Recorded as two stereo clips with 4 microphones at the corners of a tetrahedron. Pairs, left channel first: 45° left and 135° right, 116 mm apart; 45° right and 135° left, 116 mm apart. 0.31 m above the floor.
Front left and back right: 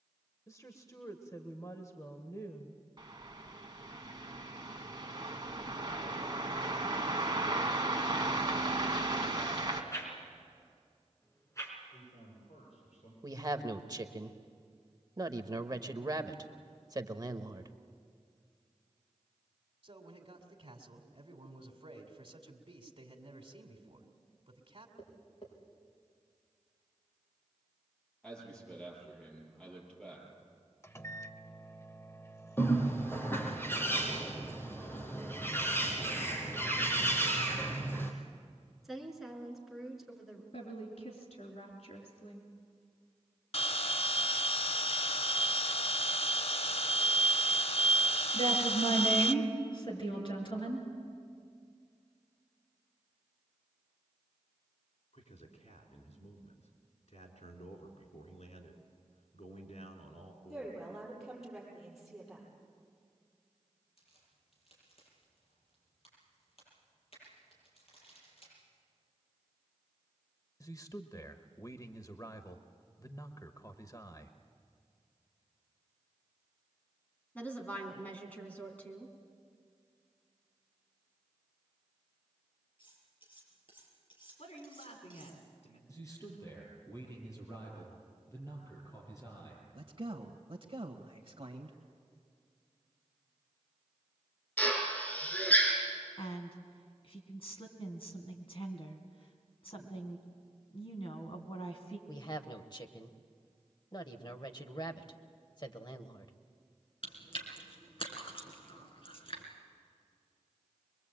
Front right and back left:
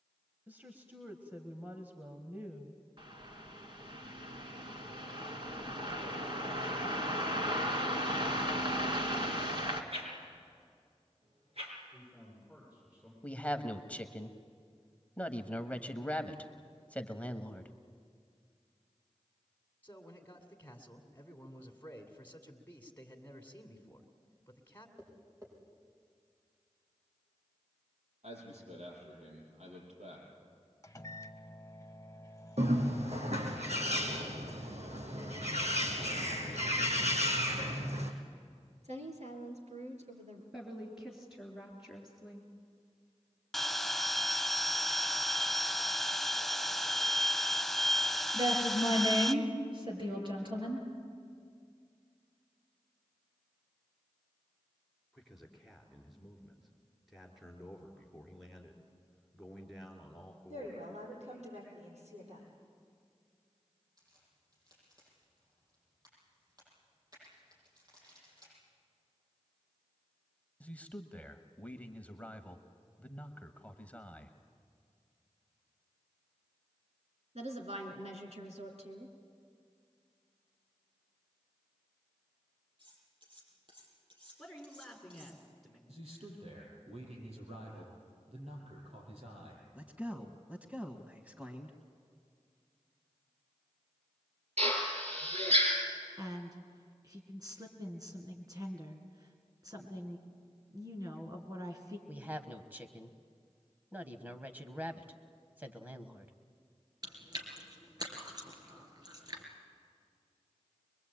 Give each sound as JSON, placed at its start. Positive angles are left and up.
{"t": 0.5, "sound": "a woman speaking", "azimuth_deg": 75, "distance_m": 1.4}
{"t": 3.0, "sound": "a bird", "azimuth_deg": 175, "distance_m": 2.0}
{"t": 9.9, "sound": "a whoosh", "azimuth_deg": 110, "distance_m": 4.5}
{"t": 11.9, "sound": "a man speaking", "azimuth_deg": 50, "distance_m": 9.5}
{"t": 13.2, "sound": "a woman speaking", "azimuth_deg": -110, "distance_m": 1.2}
{"t": 19.8, "sound": "a man speaking", "azimuth_deg": -115, "distance_m": 2.5}
{"t": 25.0, "sound": "tapping", "azimuth_deg": 70, "distance_m": 6.5}
{"t": 28.2, "sound": "a man speaking", "azimuth_deg": 125, "distance_m": 8.5}
{"t": 30.8, "sound": "a microwave", "azimuth_deg": -10, "distance_m": 0.8}
{"t": 32.6, "sound": "a bird", "azimuth_deg": 115, "distance_m": 2.5}
{"t": 38.8, "sound": "a woman speaking", "azimuth_deg": 135, "distance_m": 3.5}
{"t": 40.5, "sound": "a woman speaking", "azimuth_deg": 50, "distance_m": 3.5}
{"t": 43.5, "sound": "a bell", "azimuth_deg": 40, "distance_m": 0.6}
{"t": 48.3, "sound": "a woman speaking", "azimuth_deg": 90, "distance_m": 6.0}
{"t": 55.1, "sound": "a man speaking", "azimuth_deg": 45, "distance_m": 4.0}
{"t": 60.5, "sound": "a woman speaking", "azimuth_deg": 135, "distance_m": 9.0}
{"t": 64.0, "sound": "a crack", "azimuth_deg": 75, "distance_m": 8.5}
{"t": 70.6, "sound": "a man speaking", "azimuth_deg": 20, "distance_m": 1.1}
{"t": 77.3, "sound": "a woman speaking", "azimuth_deg": 120, "distance_m": 4.0}
{"t": 82.8, "sound": "cutlery clinking", "azimuth_deg": 90, "distance_m": 5.5}
{"t": 84.4, "sound": "a man speaking", "azimuth_deg": 45, "distance_m": 4.0}
{"t": 85.9, "sound": "a man speaking", "azimuth_deg": 110, "distance_m": 8.0}
{"t": 89.8, "sound": "a man speaking", "azimuth_deg": -150, "distance_m": 1.8}
{"t": 94.6, "sound": "a drill", "azimuth_deg": 120, "distance_m": 4.5}
{"t": 96.2, "sound": "a woman speaking", "azimuth_deg": 80, "distance_m": 3.0}
{"t": 102.1, "sound": "a woman speaking", "azimuth_deg": 65, "distance_m": 1.2}
{"t": 107.0, "sound": "chewing", "azimuth_deg": 85, "distance_m": 3.0}